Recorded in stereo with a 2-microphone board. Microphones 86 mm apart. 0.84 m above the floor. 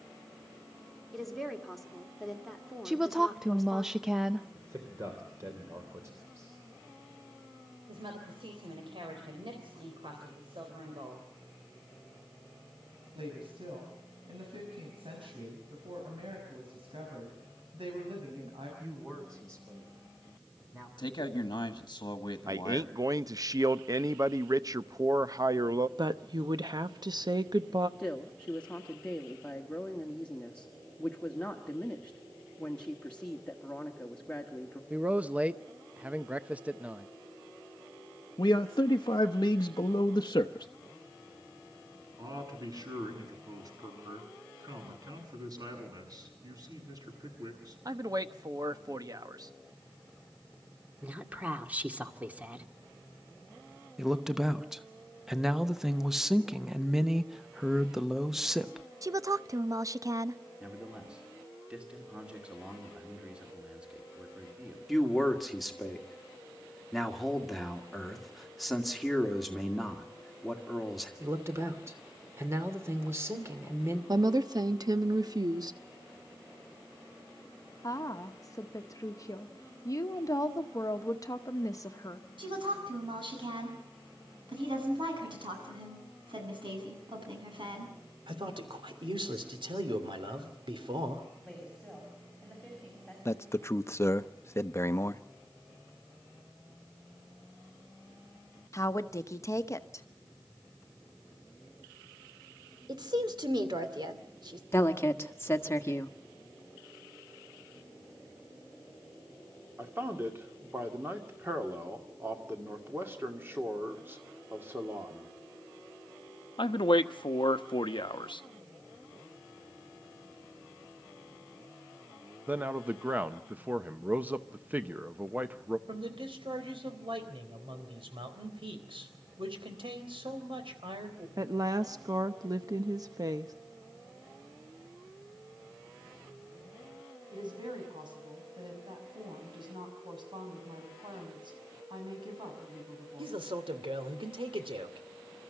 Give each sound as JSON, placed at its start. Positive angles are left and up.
{"t": 1.1, "sound": "a woman speaking", "side_deg": 0, "distance_m": 2.5}
{"t": 2.9, "sound": "a woman speaking", "side_deg": -5, "distance_m": 0.5}
{"t": 4.5, "sound": "a man speaking", "side_deg": -35, "distance_m": 3.5}
{"t": 7.9, "sound": "a woman speaking", "side_deg": -75, "distance_m": 3.5}
{"t": 13.2, "sound": "a woman speaking", "side_deg": -85, "distance_m": 5.5}
{"t": 18.8, "sound": "a man speaking", "side_deg": -45, "distance_m": 6.5}
{"t": 21.0, "sound": "a man speaking", "side_deg": 50, "distance_m": 1.5}
{"t": 22.5, "sound": "a man speaking", "side_deg": -45, "distance_m": 0.6}
{"t": 26.0, "sound": "a woman speaking", "side_deg": -50, "distance_m": 0.9}
{"t": 28.0, "sound": "a woman speaking", "side_deg": 15, "distance_m": 1.3}
{"t": 34.9, "sound": "a man speaking", "side_deg": -15, "distance_m": 0.6}
{"t": 38.4, "sound": "a man speaking", "side_deg": 50, "distance_m": 0.8}
{"t": 42.2, "sound": "a man speaking", "side_deg": -45, "distance_m": 8.0}
{"t": 47.9, "sound": "a man speaking", "side_deg": -45, "distance_m": 1.1}
{"t": 51.0, "sound": "a woman speaking", "side_deg": -15, "distance_m": 1.7}
{"t": 54.0, "sound": "a man speaking", "side_deg": -5, "distance_m": 1.0}
{"t": 59.0, "sound": "a woman speaking", "side_deg": -40, "distance_m": 0.5}
{"t": 60.6, "sound": "a man speaking", "side_deg": -10, "distance_m": 3.0}
{"t": 64.9, "sound": "a man speaking", "side_deg": 0, "distance_m": 2.0}
{"t": 71.2, "sound": "a man speaking", "side_deg": -30, "distance_m": 2.5}
{"t": 74.1, "sound": "a woman speaking", "side_deg": -45, "distance_m": 1.1}
{"t": 77.8, "sound": "a woman speaking", "side_deg": 40, "distance_m": 1.1}
{"t": 82.4, "sound": "a woman speaking", "side_deg": -65, "distance_m": 7.5}
{"t": 88.3, "sound": "a man speaking", "side_deg": -70, "distance_m": 3.0}
{"t": 91.4, "sound": "a woman speaking", "side_deg": -10, "distance_m": 6.0}
{"t": 93.2, "sound": "a man speaking", "side_deg": 30, "distance_m": 0.7}
{"t": 98.7, "sound": "a woman speaking", "side_deg": 35, "distance_m": 1.0}
{"t": 102.9, "sound": "a woman speaking", "side_deg": -55, "distance_m": 2.5}
{"t": 104.7, "sound": "a woman speaking", "side_deg": 30, "distance_m": 1.4}
{"t": 109.8, "sound": "a man speaking", "side_deg": -25, "distance_m": 2.5}
{"t": 116.6, "sound": "a man speaking", "side_deg": 65, "distance_m": 0.8}
{"t": 122.5, "sound": "a man speaking", "side_deg": -20, "distance_m": 0.9}
{"t": 125.9, "sound": "a man speaking", "side_deg": -75, "distance_m": 3.5}
{"t": 131.4, "sound": "a woman speaking", "side_deg": -45, "distance_m": 0.8}
{"t": 137.3, "sound": "a woman speaking", "side_deg": -60, "distance_m": 6.0}
{"t": 143.2, "sound": "a man speaking", "side_deg": -80, "distance_m": 2.5}